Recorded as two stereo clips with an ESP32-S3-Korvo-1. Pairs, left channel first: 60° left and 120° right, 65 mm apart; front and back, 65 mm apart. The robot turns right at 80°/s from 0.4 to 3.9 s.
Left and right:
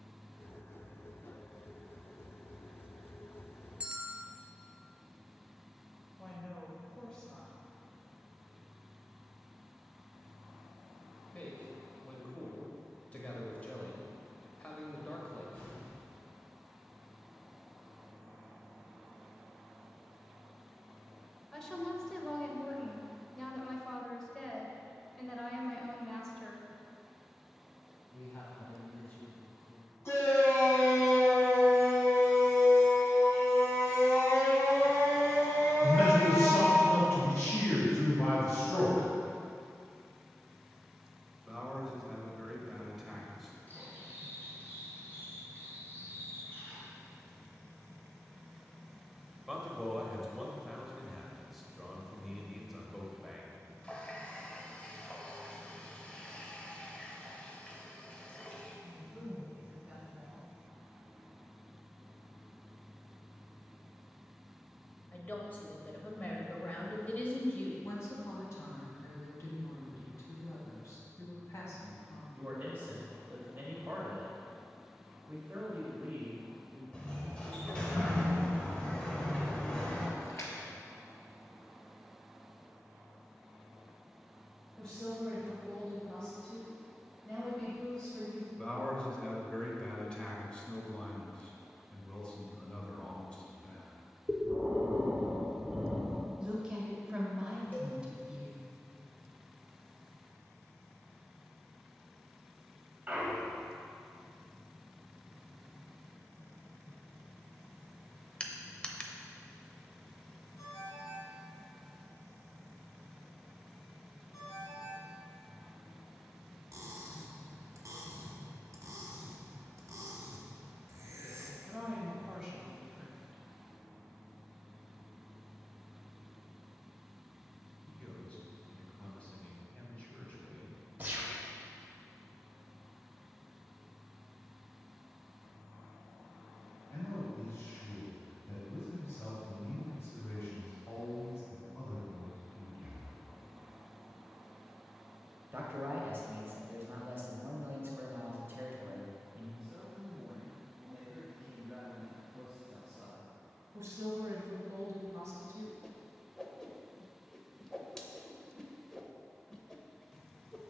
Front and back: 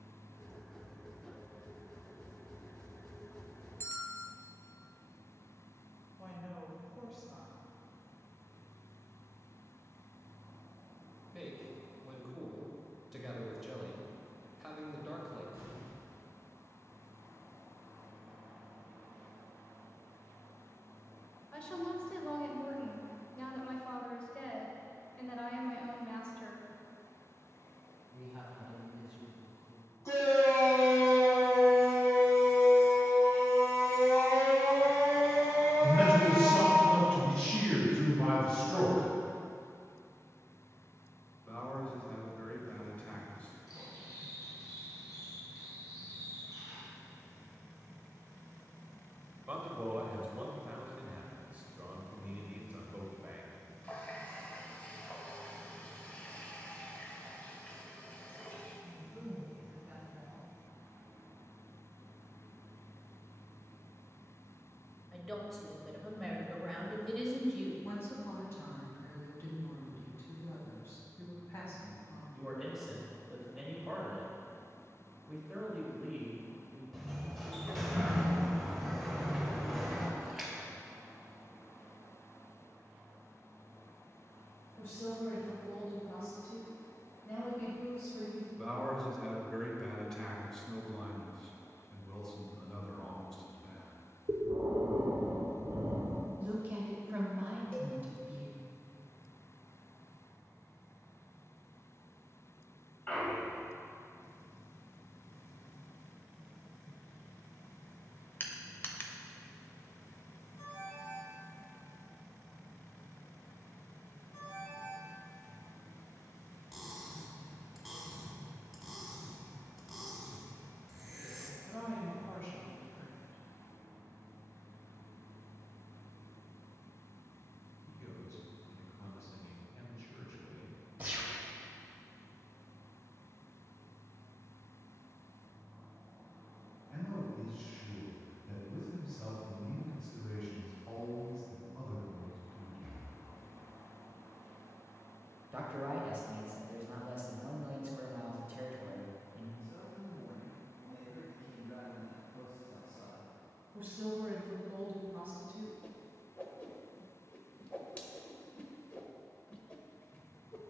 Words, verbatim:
Why, no, of course not. Make, when cool, together with jelly, having the dark flavor. I shall not stay long at Morton, now that my father is dead, and that I am my own master. The metal is soft enough to be sheared through by the stroke. Bowers has had a very bad attack this year. Pontacola has one thousand inhabitants, drawn from the Indians on both banks. Illuminated with gun metal. I don't see a bit of America around him that isn't Judy. Once upon a time, there lived in Normandy two brothers who were passing upon... You are innocent of any part of it. We thoroughly believe you... For silver and for gold to prostitute? Now would be booths for these... Bowers has had a very bad attack of snow blindness, and Wilson another almost as bad. Look at it from my point of view. But I am partially trained. He goes in a condescending, amateurish way. Harold is sure that with himself in view consideration is always the other way to do it. Doctor Wright estimates that there's not less than one million square miles of territory in... So in the morning, when they heard the king driving up the horses outside... For silver and for gold to prostitute?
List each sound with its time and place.
3.8 s a bell: 50° right, 0.8 m; by 4.2 s 45° right, 0.8 m
6.2 s a woman speaking: 90° left, 0.8 m
11.3 s a man speaking: 95° left, 1.0 m
15.5 s an explosion: 5° right, 1.6 m
21.5 s a woman speaking: 5° left, 0.9 m
28.1 s a man speaking: 105° left, 2 m
30.1 s a shout: 25° left, 2 m
35.8 s a man speaking: 60° left, 1.9 m
41.4 s a man speaking: 30° right, 0.9 m
43.7 s cutlery clinking: straight ahead, 2 m
49.5 s a man speaking: 155° left, 1.0 m
53.8 s a running tap: 15° left, 0.7 m
58.8 s a woman speaking: 170° right, 1.6 m
65.1 s a woman speaking: 85° left, 1.1 m
67.8 s a woman speaking: 35° left, 1.7 m
72.3 s a man speaking: 100° right, 1.2 m
76.9 s a sliding door: 85° left, 1.2 m
80.2 s a splash: 95° left, 1.2 m
84.8 s a woman speaking: 10° right, 1.4 m
88.6 s a man speaking: 65° left, 1.0 m
94.3 s breathing: 160° left, 0.6 m
96.4 s a woman speaking: straight behind, 1.2 m
97.7 s a cowbell: 50° left, 1.4 m
103.1 s a clunk: 60° right, 1.3 m
108.4 s crushing: 5° left, 0.6 m
110.6 s a ringtone: 45° left, 1.8 m
116.7 s cutlery clinking: 95° right, 1.3 m
121.7 s a woman speaking: 35° right, 1.9 m
127.9 s a man speaking: straight ahead, 1.5 m
131.0 s a gunshot: 145° right, 1.3 m
136.9 s a man speaking: 75° left, 1.9 m
142.8 s breathing: 65° right, 1.0 m
145.5 s a man speaking: 135° right, 1.2 m
149.6 s a man speaking: 30° right, 1.8 m
153.7 s a woman speaking: 130° right, 1.9 m
155.8 s a whoosh: straight ahead, 0.6 m